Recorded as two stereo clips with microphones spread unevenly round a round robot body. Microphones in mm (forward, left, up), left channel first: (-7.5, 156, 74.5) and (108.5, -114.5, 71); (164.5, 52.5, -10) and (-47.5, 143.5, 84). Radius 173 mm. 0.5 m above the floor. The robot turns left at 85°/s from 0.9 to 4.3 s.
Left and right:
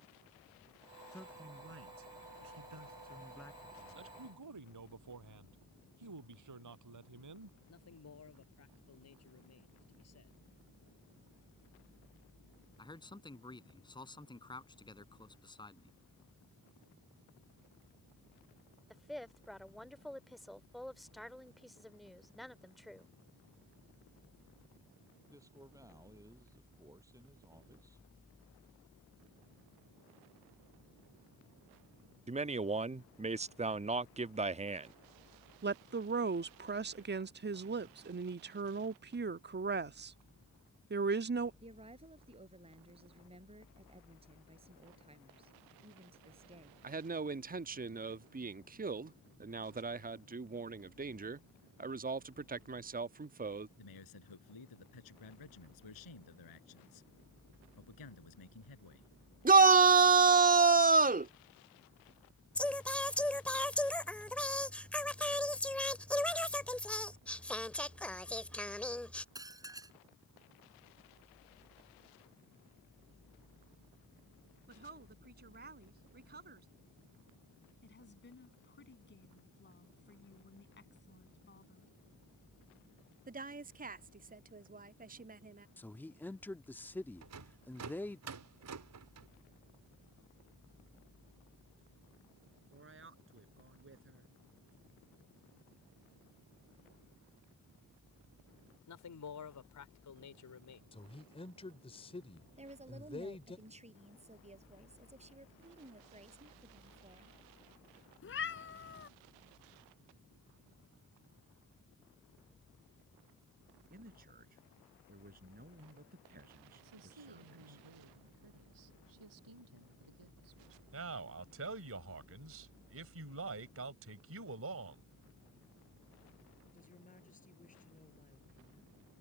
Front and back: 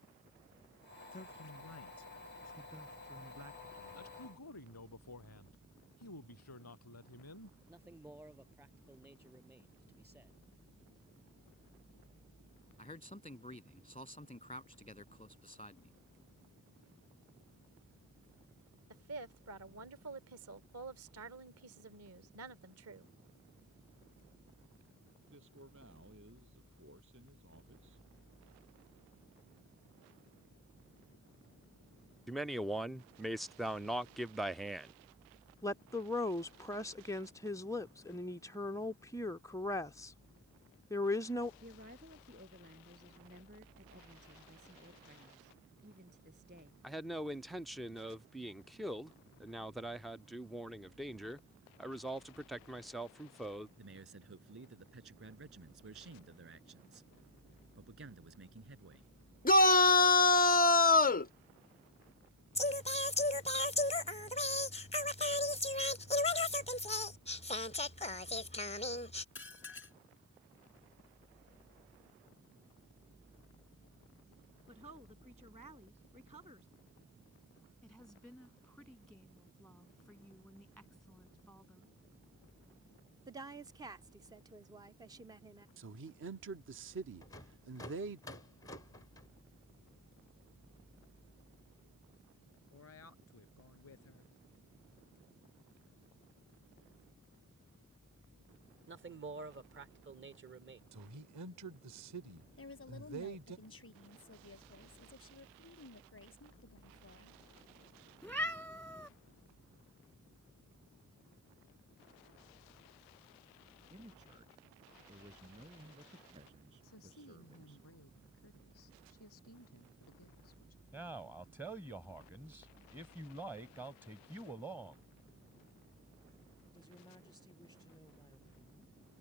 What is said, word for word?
Turning white as he does turn black again. Let Grigori know beforehand. He will be sure not to let him in. Nothing more of a practical nature remains to be said. I heard something breathing, saw something crouched together close beside me. The fifth brought a wonderful epistle full of startling pieces of news, none of them true. D'Escorval is, of course, in his office. To many a one mayst thou not give thy hand. Let the rose press against his lips in an eternal, pure caress. There is no... The arrival of the Overlanders is remembered at Edmonton by some old friends, even to this day. I had no intention of being killed, and now that I had due warning of danger, I resolved to protect myself from foes. The mayor said hopefully that the Petrograd regiments were ashamed of their actions. Propaganda was making headway. Goal! Jingle bells, jingle bells, jingle all the way. Oh, what fun it is to ride in a one-horse open sleigh. Santa Claus is coming. But ho, the preacher rallies, recovers. It has been a pretty game of love for you and the excellent Balder. The die is cast, he said to his wife as she met him at... So he entered the city, and they... Nothing more of a practical nature remained. So he entered the city. There was a little note of entreaty in Sylvia's voice, as if she were pleading with Grace not to get flow. In the church, there was no one but the peasants, the servants. She esteemed him. Now, I'll tell you, Hawkins, if you like, I'll take you along. Does your Majesty wish to know my opinion?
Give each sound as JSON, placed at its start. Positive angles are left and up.
{"t": 1.1, "sound": "a man speaking", "azimuth_deg": 35}
{"t": 4.0, "sound": "a man speaking", "azimuth_deg": -15}
{"t": 7.7, "sound": "a man speaking", "azimuth_deg": 75}
{"t": 12.8, "sound": "a man speaking", "azimuth_deg": 40}
{"t": 18.9, "sound": "a woman speaking", "azimuth_deg": -155}
{"t": 25.3, "sound": "a man speaking", "azimuth_deg": -145}
{"t": 32.3, "sound": "a man speaking", "azimuth_deg": -40}
{"t": 35.6, "sound": "a woman speaking", "azimuth_deg": -45}
{"t": 41.6, "sound": "a woman speaking", "azimuth_deg": -140}
{"t": 46.8, "sound": "a man speaking", "azimuth_deg": -60}
{"t": 53.8, "sound": "a man speaking", "azimuth_deg": 125}
{"t": 59.5, "sound": "a shout", "azimuth_deg": -10}
{"t": 62.5, "sound": "singing", "azimuth_deg": 25}
{"t": 69.3, "sound": "dishes clattering", "azimuth_deg": 10}
{"t": 74.7, "sound": "a woman speaking", "azimuth_deg": -130}
{"t": 77.8, "sound": "a woman speaking", "azimuth_deg": 60}
{"t": 83.3, "sound": "a woman speaking", "azimuth_deg": -105}
{"t": 85.8, "sound": "a man speaking", "azimuth_deg": -165}
{"t": 87.2, "sound": "a rattle", "azimuth_deg": -80}
{"t": 92.7, "sound": "a woman speaking", "azimuth_deg": -20}
{"t": 98.9, "sound": "a man speaking", "azimuth_deg": 110}
{"t": 100.9, "sound": "a man speaking", "azimuth_deg": -175}
{"t": 102.6, "sound": "a woman speaking", "azimuth_deg": 0}
{"t": 108.2, "sound": "a cat meowing", "azimuth_deg": 65}
{"t": 113.9, "sound": "a man speaking", "azimuth_deg": -130}
{"t": 116.8, "sound": "a woman speaking", "azimuth_deg": -60}
{"t": 120.9, "sound": "a man speaking", "azimuth_deg": -115}
{"t": 126.7, "sound": "a woman speaking", "azimuth_deg": 50}